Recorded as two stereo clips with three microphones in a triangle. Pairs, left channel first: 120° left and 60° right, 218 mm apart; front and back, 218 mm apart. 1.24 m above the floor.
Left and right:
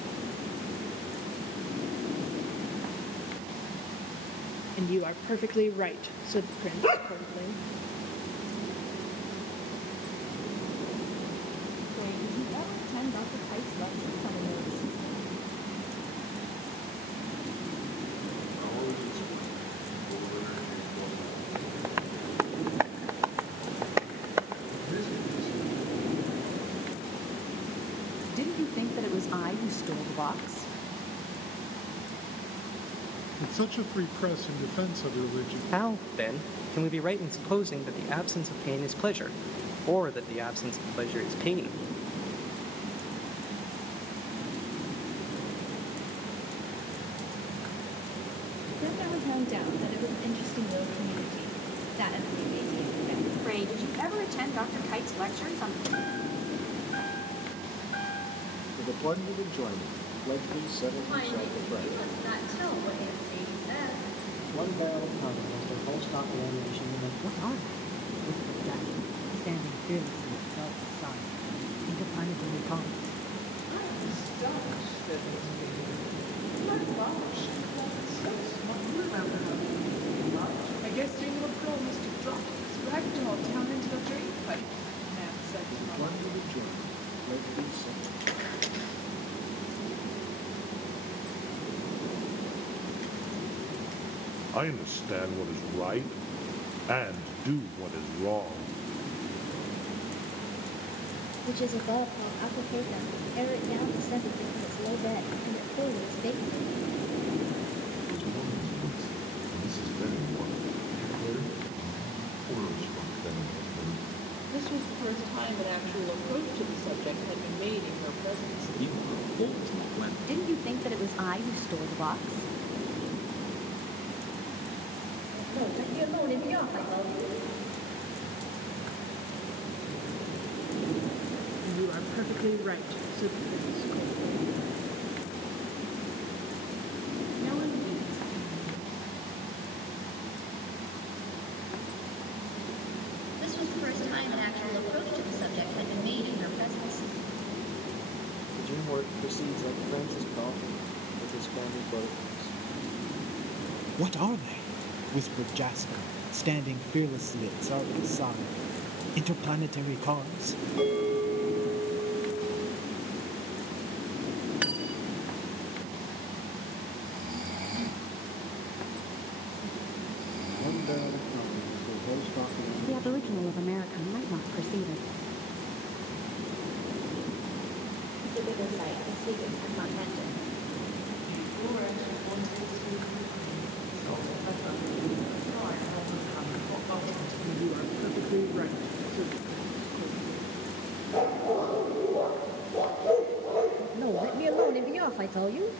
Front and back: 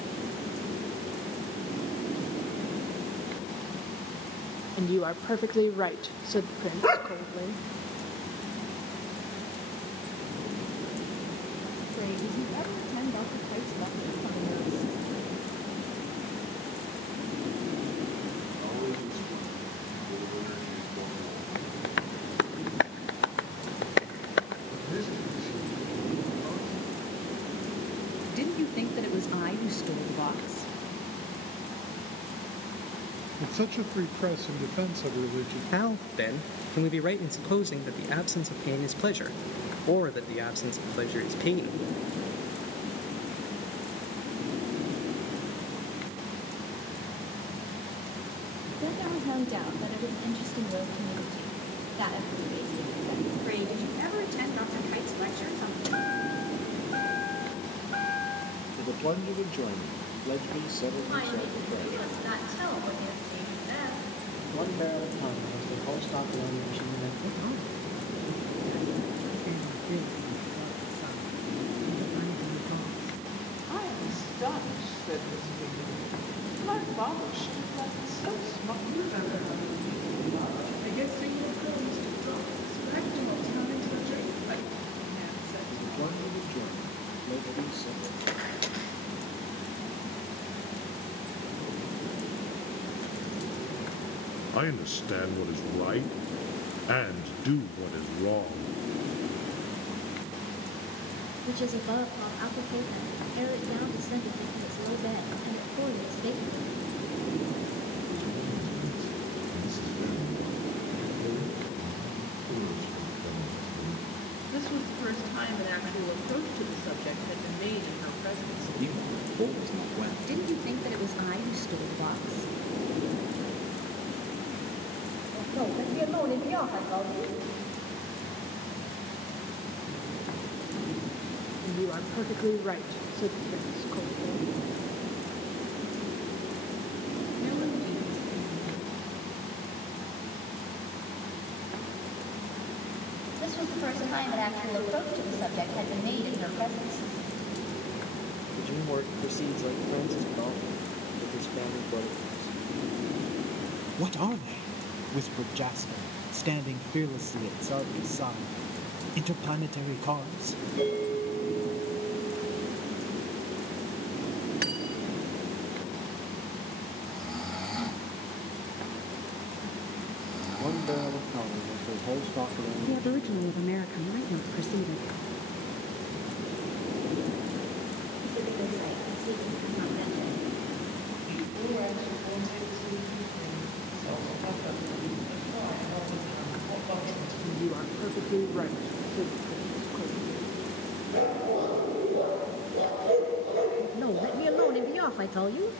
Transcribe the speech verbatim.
And you are perfectly right, said the prince coldly. Wait, is the ever pretend Doctor Fate's left me kind of nervous? Didn't you think that it was I who stole the box? It's such a free press in defense of religion. How, then, can we be right in supposing that the absence of pain is pleasure, or that the absence of pleasure is pain? Then there was no doubt that it was an interesting little community, that of the New Atheist Faith. Ray, did you ever attend Doctor Kite's lectures on... With a plunge of enjoyment, Fledgeby settled himself afresh. You must not tell what Aunt Sadie said. One barrel tongue was the post-op elimination unit. What are they? Jasper, standing fearlessly at Zelda's side. Interplanetary comms. I am astonished, said Miss Bingley. My father should have gotten so smart. You remember how he used me much? I guess your little girl must have dropped this ragdoll down into the drain pipe, the man said to With a plunge of enjoyment, Fledgeby settled. I understand what is right and do what is wrong. Which is above all application, ere it down descendeth into its low bed, and it foliates vacantly. It was a woman's voice, and this is very important. Are you clear? Orders for becoming husband. This was the first time an actual approach to the subject had been made in her presence. Meanwhile, all was not well. Didn't you think that it was I who stole the box? No, 在夜漏里不要害臊子。 And you are perfectly right, said the prince coldly. No, indeed, said Henry. This was the first time an actual approach to the subject had been made in her presence. The gene work proceeds like Francis Galton with his family photographs. What are they? Whispered Jasper, standing fearlessly at Zelda's side. Interplanetary comms. One barrel of powder was their whole stock of ammunition. The Aboriginal of America might not perceive it. Mister Biggleside is sleeping at my mansion. The Borax will take this with cookery, salt and pepper, but fry and not with ham or butter. And you are perfectly right, said the prince coldly. No, let me alone and be off, I tell you.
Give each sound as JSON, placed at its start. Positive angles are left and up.
{"t": 4.8, "sound": "a woman speaking", "azimuth_deg": 70, "distance_m": 0.6}
{"t": 6.8, "sound": "a dog barking", "azimuth_deg": 70, "distance_m": 1.0}
{"t": 12.0, "sound": "a woman speaking", "azimuth_deg": 60, "distance_m": 1.2}
{"t": 18.6, "sound": "a man speaking", "azimuth_deg": 135, "distance_m": 3.5}
{"t": 21.6, "sound": "tapping", "azimuth_deg": 15, "distance_m": 0.6}
{"t": 24.7, "sound": "a man speaking", "azimuth_deg": -90, "distance_m": 4.5}
{"t": 28.3, "sound": "a woman speaking", "azimuth_deg": 45, "distance_m": 1.3}
{"t": 33.4, "sound": "a man speaking", "azimuth_deg": 140, "distance_m": 0.8}
{"t": 35.7, "sound": "a man speaking", "azimuth_deg": 35, "distance_m": 0.7}
{"t": 48.8, "sound": "a woman speaking", "azimuth_deg": -115, "distance_m": 2.5}
{"t": 53.4, "sound": "a woman speaking", "azimuth_deg": -145, "distance_m": 3.0}
{"t": 55.8, "sound": "a chime", "azimuth_deg": 65, "distance_m": 2.5}
{"t": 58.8, "sound": "a man speaking", "azimuth_deg": 50, "distance_m": 1.3}
{"t": 61.0, "sound": "a woman speaking", "azimuth_deg": 150, "distance_m": 5.0}
{"t": 64.5, "sound": "a man speaking", "azimuth_deg": 60, "distance_m": 2.5}
{"t": 67.2, "sound": "a man speaking", "azimuth_deg": -155, "distance_m": 0.8}
{"t": 73.7, "sound": "a woman speaking", "azimuth_deg": 90, "distance_m": 4.5}
{"t": 78.8, "sound": "a woman speaking", "azimuth_deg": -130, "distance_m": 8.5}
{"t": 80.8, "sound": "a woman speaking", "azimuth_deg": -150, "distance_m": 3.0}
{"t": 85.7, "sound": "a man speaking", "azimuth_deg": -40, "distance_m": 2.5}
{"t": 88.0, "sound": "crushing", "azimuth_deg": -115, "distance_m": 6.0}
{"t": 94.5, "sound": "a man speaking", "azimuth_deg": 20, "distance_m": 0.5}
{"t": 101.5, "sound": "a woman speaking", "azimuth_deg": 170, "distance_m": 2.0}
{"t": 107.9, "sound": "a man speaking", "azimuth_deg": -145, "distance_m": 4.5}
{"t": 114.5, "sound": "a woman speaking", "azimuth_deg": 0, "distance_m": 1.9}
{"t": 118.8, "sound": "a man speaking", "azimuth_deg": 135, "distance_m": 1.5}
{"t": 120.2, "sound": "a woman speaking", "azimuth_deg": -140, "distance_m": 1.0}
{"t": 125.3, "sound": "a woman speaking", "azimuth_deg": -105, "distance_m": 5.5}
{"t": 131.6, "sound": "a woman speaking", "azimuth_deg": -75, "distance_m": 0.8}
{"t": 137.4, "sound": "a woman speaking", "azimuth_deg": -140, "distance_m": 9.5}
{"t": 143.4, "sound": "a woman speaking", "azimuth_deg": -80, "distance_m": 8.0}
{"t": 148.6, "sound": "a man speaking", "azimuth_deg": 60, "distance_m": 0.9}
{"t": 154.0, "sound": "a man speaking", "azimuth_deg": -120, "distance_m": 0.7}
{"t": 160.8, "sound": "a bell", "azimuth_deg": -145, "distance_m": 5.0}
{"t": 164.6, "sound": "cutlery clinking", "azimuth_deg": -145, "distance_m": 1.0}
{"t": 167.0, "sound": "snoring", "azimuth_deg": -85, "distance_m": 1.2}
{"t": 170.6, "sound": "a man speaking", "azimuth_deg": 105, "distance_m": 1.4}
{"t": 172.9, "sound": "a woman speaking", "azimuth_deg": 40, "distance_m": 0.6}
{"t": 178.2, "sound": "a woman speaking", "azimuth_deg": -140, "distance_m": 4.5}
{"t": 181.3, "sound": "a woman speaking", "azimuth_deg": 130, "distance_m": 8.0}
{"t": 187.4, "sound": "a woman speaking", "azimuth_deg": -75, "distance_m": 1.0}
{"t": 191.1, "sound": "a dog barking", "azimuth_deg": -160, "distance_m": 9.0}
{"t": 193.8, "sound": "a woman speaking", "azimuth_deg": -15, "distance_m": 1.1}